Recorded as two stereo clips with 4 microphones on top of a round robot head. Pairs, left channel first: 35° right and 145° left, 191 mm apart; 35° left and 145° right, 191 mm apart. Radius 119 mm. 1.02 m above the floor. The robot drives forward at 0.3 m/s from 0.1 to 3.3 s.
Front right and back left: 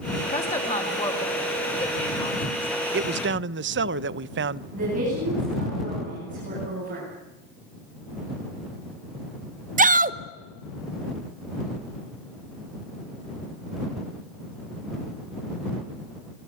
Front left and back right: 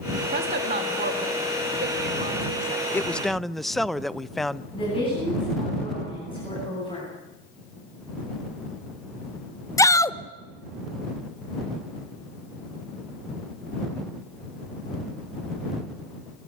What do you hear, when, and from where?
0.3 s a woman speaking: 90° right, 4.5 m; by 2.8 s 100° right, 4.5 m
2.9 s a man speaking: 110° left, 0.5 m; by 4.6 s 120° left, 0.6 m
4.7 s a woman speaking: 95° left, 10 m
9.8 s a shout: 105° left, 0.9 m